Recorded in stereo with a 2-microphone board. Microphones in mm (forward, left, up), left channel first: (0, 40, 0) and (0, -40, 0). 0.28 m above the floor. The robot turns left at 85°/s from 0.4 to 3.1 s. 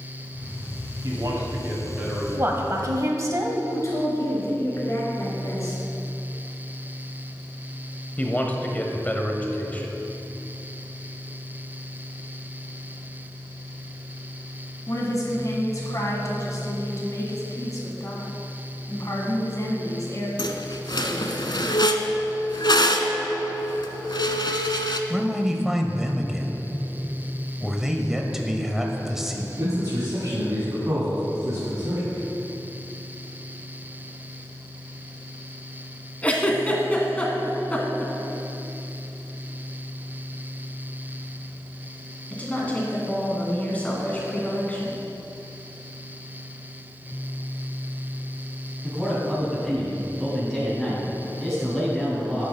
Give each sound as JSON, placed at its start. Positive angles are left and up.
{"t": 1.0, "sound": "a man speaking", "azimuth_deg": -85, "distance_m": 2.5}
{"t": 2.4, "sound": "a woman speaking", "azimuth_deg": -40, "distance_m": 1.5}
{"t": 3.7, "sound": "a woman speaking", "side_deg": 40, "distance_m": 3.0}
{"t": 8.2, "sound": "a man speaking", "side_deg": 20, "distance_m": 1.0}
{"t": 14.9, "sound": "a woman speaking", "side_deg": 45, "distance_m": 2.0}
{"t": 20.4, "sound": "a squeak", "side_deg": 65, "distance_m": 0.7}
{"t": 25.1, "sound": "a man speaking", "side_deg": -5, "distance_m": 1.0}
{"t": 29.6, "sound": "a man speaking", "side_deg": -45, "distance_m": 3.0}
{"t": 36.2, "sound": "a giggle", "side_deg": 15, "distance_m": 1.5}
{"t": 42.3, "sound": "a woman speaking", "side_deg": 20, "distance_m": 2.5}
{"t": 48.8, "sound": "a man speaking", "side_deg": 0, "distance_m": 2.5}